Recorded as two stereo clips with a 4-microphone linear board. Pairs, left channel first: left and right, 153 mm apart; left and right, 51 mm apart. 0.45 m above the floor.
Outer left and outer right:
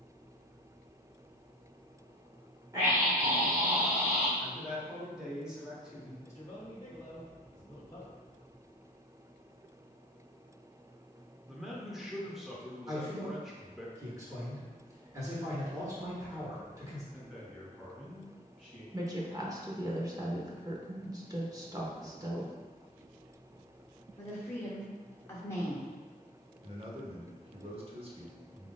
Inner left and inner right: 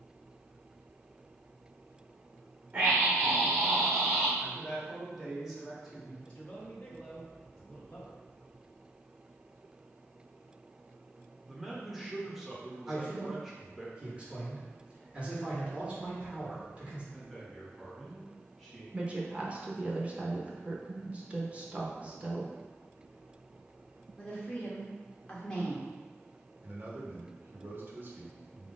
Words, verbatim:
After that twelve days of activity. It's your bony bigelow. It's a little pucker. The man who should have suffered was I that feel, French be- he explained, as if I had lost my power to cons- I beg your pardon? She... Midget passed to the other side of the curtain and stood stock still. For the freedom of man. In another minute, he rose to his feet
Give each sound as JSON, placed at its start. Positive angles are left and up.
{"t": 2.7, "sound": "a scream", "side_deg": -25, "distance_m": 1.3}
{"t": 4.4, "sound": "a man speaking", "side_deg": -5, "distance_m": 1.4}
{"t": 6.2, "sound": "a man speaking", "side_deg": 20, "distance_m": 0.9}
{"t": 11.5, "sound": "a man speaking", "side_deg": -5, "distance_m": 0.8}
{"t": 12.9, "sound": "a man speaking", "side_deg": -25, "distance_m": 1.5}
{"t": 17.1, "sound": "a man speaking", "side_deg": -5, "distance_m": 1.9}
{"t": 18.9, "sound": "a woman speaking", "side_deg": -25, "distance_m": 0.8}
{"t": 24.2, "sound": "a woman speaking", "side_deg": 20, "distance_m": 0.9}
{"t": 26.6, "sound": "a man speaking", "side_deg": -40, "distance_m": 0.9}